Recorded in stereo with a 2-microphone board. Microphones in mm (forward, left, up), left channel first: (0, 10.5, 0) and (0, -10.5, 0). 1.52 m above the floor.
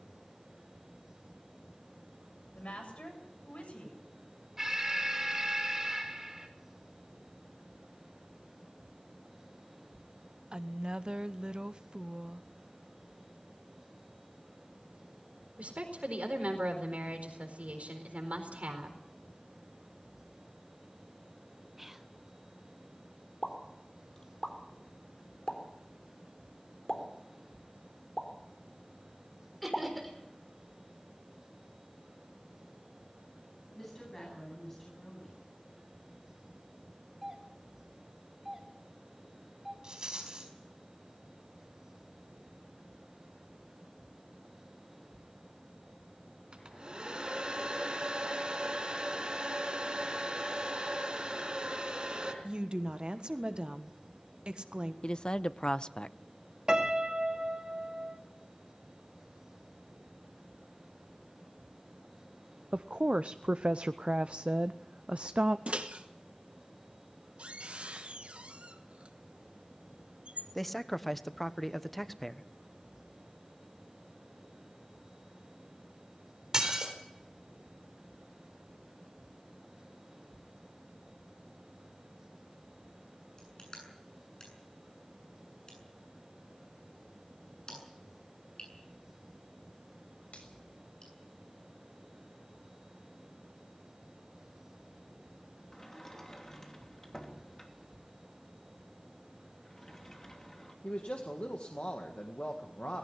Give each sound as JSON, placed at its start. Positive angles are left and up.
{"t": 2.5, "sound": "a woman speaking", "side_deg": 90, "distance_m": 8.0}
{"t": 4.6, "sound": "an alarm", "side_deg": -20, "distance_m": 2.5}
{"t": 10.5, "sound": "a woman speaking", "side_deg": -40, "distance_m": 0.8}
{"t": 15.6, "sound": "a woman speaking", "side_deg": -85, "distance_m": 4.0}
{"t": 21.8, "sound": "whispering", "side_deg": -15, "distance_m": 1.2}
{"t": 23.4, "sound": "a pop", "side_deg": 35, "distance_m": 4.0}
{"t": 29.6, "sound": "laughter", "side_deg": 0, "distance_m": 6.5}
{"t": 33.8, "sound": "a woman speaking", "side_deg": 15, "distance_m": 10.0}
{"t": 37.2, "sound": "a doorbell", "side_deg": -20, "distance_m": 4.0}
{"t": 39.8, "sound": "a rattle", "side_deg": -35, "distance_m": 4.5}
{"t": 46.5, "sound": "a hair dryer", "side_deg": -40, "distance_m": 3.5}
{"t": 52.4, "sound": "a woman speaking", "side_deg": -45, "distance_m": 1.4}
{"t": 55.0, "sound": "a man speaking", "side_deg": 45, "distance_m": 0.6}
{"t": 56.7, "sound": "a piano", "side_deg": -35, "distance_m": 2.0}
{"t": 62.7, "sound": "a woman speaking", "side_deg": -60, "distance_m": 0.6}
{"t": 65.7, "sound": "a microwave", "side_deg": -60, "distance_m": 1.4}
{"t": 70.5, "sound": "a man speaking", "side_deg": 5, "distance_m": 1.0}
{"t": 76.5, "sound": "dishes clattering", "side_deg": -30, "distance_m": 4.0}
{"t": 83.4, "sound": "crushing", "side_deg": 30, "distance_m": 8.0}
{"t": 90.3, "sound": "a finger snap", "side_deg": 80, "distance_m": 6.5}
{"t": 95.7, "sound": "a sliding door", "side_deg": 20, "distance_m": 3.0}
{"t": 100.8, "sound": "a man speaking", "side_deg": 65, "distance_m": 1.8}